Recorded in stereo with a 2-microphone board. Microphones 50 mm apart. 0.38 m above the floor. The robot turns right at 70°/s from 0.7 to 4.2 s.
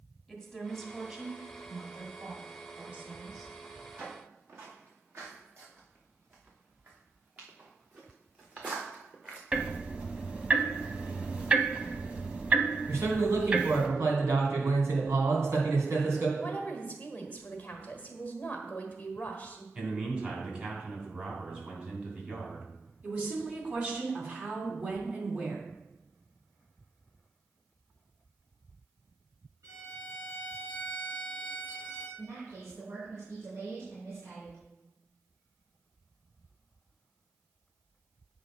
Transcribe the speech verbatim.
It's their misfortune, not their fault, Paul says. You're certainly looking for it, replied the doctor, glancing at Paul and stuffing his stethoscope. Whatever his feelings for the Countess, he was not going to be rushed. In the meantime, the captain of the robbers went into the yard. It was simply a question of how, when, and where. In that case, the work must be delayed and misguided.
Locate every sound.
0.3 s a woman speaking: 170° left, 1.5 m; by 3.5 s 5° left, 1.5 m
4.0 s footsteps: 40° right (ahead or behind), 4 m; by 9.4 s 20° right (ahead or behind), 1.8 m
9.5 s ticking: 20° right (ahead or behind), 1.0 m
12.9 s a man speaking: 70° right (ahead or behind), 2.5 m
16.4 s a woman speaking: 30° left (ahead or behind), 1.4 m
19.8 s a man speaking: 30° right (ahead or behind), 3 m
23.0 s a woman speaking: 35° right (ahead or behind), 2.5 m
29.6 s a violin: 80° right, 2.5 m
32.2 s a woman speaking: 70° right (ahead or behind), 3 m